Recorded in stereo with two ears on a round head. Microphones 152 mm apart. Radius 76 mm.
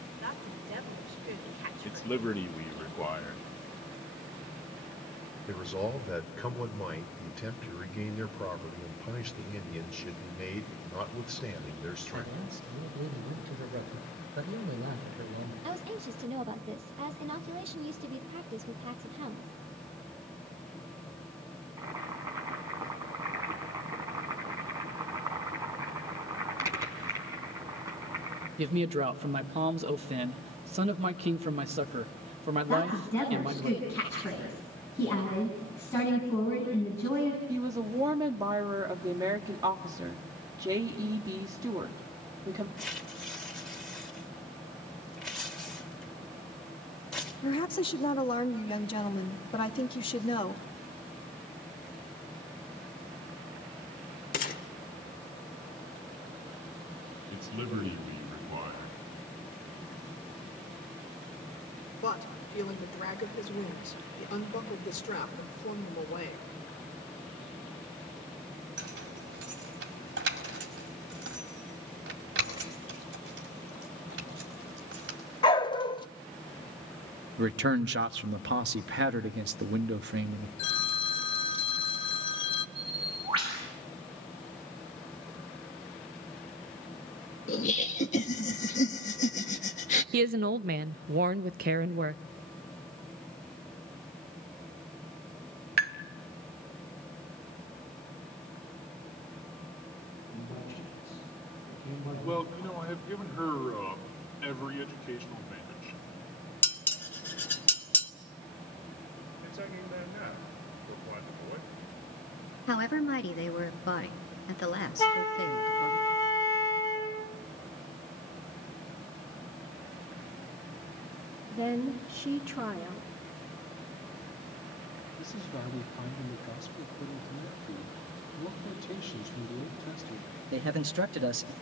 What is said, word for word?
That's a devilish good catchphrase. It's liberty we require. They resolved that, come what might, the attempt to regain their property and punish the Indians should be made notwithstanding their strength. I was anxious to know about this, as inoculation used to be practiced with packs of hounds. Give me a draught from my palms, O Finn, son of my king, from my succor, for my That's life and my good catchphrase, he added, starting forward in the joy of... He was a warm admirer of the American officer, J E B Stuart, who com- Perhaps I should not alarm you, young gentlemen, but I think you should know. It's liberty we require. But, feeling the drag of his wings, he unbuckled the strap and flung them away. Return shots from the posse pattered against the window framing. He is an old man, worn with care and work. Well, you know, I have given her uh, every educational advantage. It's hanging there now, replied the boy. However mighty they were of body, at the last they failed upon it. Then she triumphed. This is why we find in the Gospel according to Matthew more quotations from the Old Testament. They have instructed us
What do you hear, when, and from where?
0.2 s a woman speaking: 80° right, 5 m
1.8 s a man speaking: 15° left (ahead or behind), 1.2 m
5.5 s a man speaking: 5° left (ahead or behind), 3.5 m
12.1 s a man speaking: 60° right (ahead or behind), 4.5 m
15.6 s a woman speaking: 35° right (ahead or behind), 1.4 m
21.8 s boiling: 20° right (ahead or behind), 4.5 m
28.6 s a man speaking: 40° right (ahead or behind), 1.6 m
32.7 s a woman speaking: 15° left (ahead or behind), 9 m
37.5 s a woman speaking: 20° right (ahead or behind), 2 m
42.8 s tearing paper: 5° left (ahead or behind), 2.5 m
47.4 s a woman speaking: 30° left (ahead or behind), 1.7 m
54.3 s a gunshot: 50° left (ahead or behind), 1.5 m
57.3 s a man speaking: 30° right (ahead or behind), 6.5 m
62.0 s a woman speaking: 45° left (ahead or behind), 3 m
68.8 s keys jangling: 80° right, 5 m
75.4 s a dog barking: 25° left (ahead or behind), 0.6 m
77.4 s a man speaking: 65° right (ahead or behind), 1.2 m
80.6 s a phone ringing: 35° left (ahead or behind), 1.4 m
82.8 s a bird: 30° right (ahead or behind), 9.5 m
87.5 s laughter: 45° left (ahead or behind), 1.5 m
90.1 s a woman speaking: 55° right (ahead or behind), 0.5 m
95.8 s tapping: 65° right (ahead or behind), 1.5 m
100.3 s a man speaking: 15° left (ahead or behind), 9.5 m
102.2 s a man speaking: 10° left (ahead or behind), 2.5 m
106.6 s dishes clattering: 10° left (ahead or behind), 0.8 m
109.4 s a man speaking: 60° right (ahead or behind), 4 m
112.7 s a woman speaking: 70° left (ahead or behind), 1.4 m
115.0 s a flute: 20° left (ahead or behind), 2.5 m
121.5 s a woman speaking: 10° right (ahead or behind), 1.8 m
125.2 s a man speaking: 25° left (ahead or behind), 2.5 m
130.5 s a man speaking: 85° right, 1.2 m